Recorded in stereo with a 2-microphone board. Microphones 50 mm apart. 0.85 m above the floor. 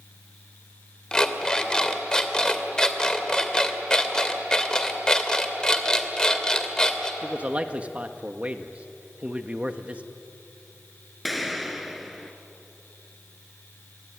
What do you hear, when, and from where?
1.1 s an alarm clock: 20° left (ahead or behind), 2 m
7.2 s a man speaking: 30° right (ahead or behind), 1.4 m
11.2 s an explosion: 5° right (ahead or behind), 2.5 m